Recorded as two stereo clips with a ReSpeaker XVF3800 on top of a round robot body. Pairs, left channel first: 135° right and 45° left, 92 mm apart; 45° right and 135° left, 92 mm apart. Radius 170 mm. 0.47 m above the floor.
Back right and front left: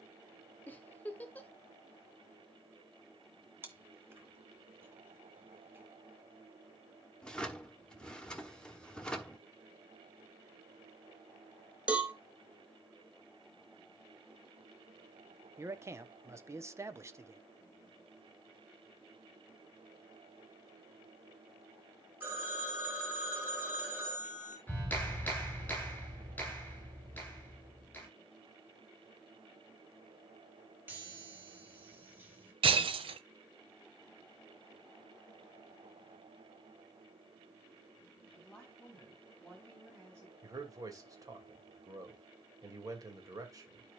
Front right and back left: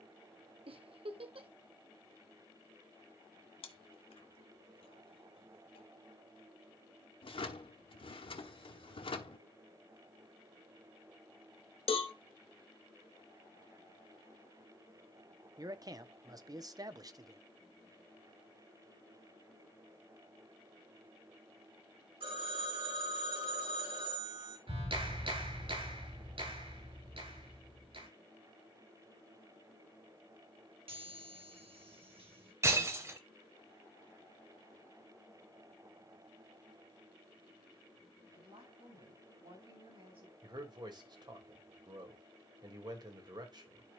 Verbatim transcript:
Here at camp must be established again. He heard voices talking in the road, and he went in the direction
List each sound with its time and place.
0.7 s a giggle: 150° left, 1.2 m
3.6 s chewing: 20° right, 1.2 m
7.2 s a drawer: 55° right, 1.4 m
11.9 s a cowbell: 35° right, 1.3 m
15.6 s a man speaking: 100° left, 1.1 m
22.2 s a phone ringing: 115° left, 5.5 m
24.7 s a clap: 150° left, 6.5 m
30.9 s a chime: 115° left, 2.5 m
32.6 s breaking glass: 70° left, 0.5 m
38.3 s a woman speaking: 145° left, 7.5 m
40.4 s a man speaking: 95° left, 2.5 m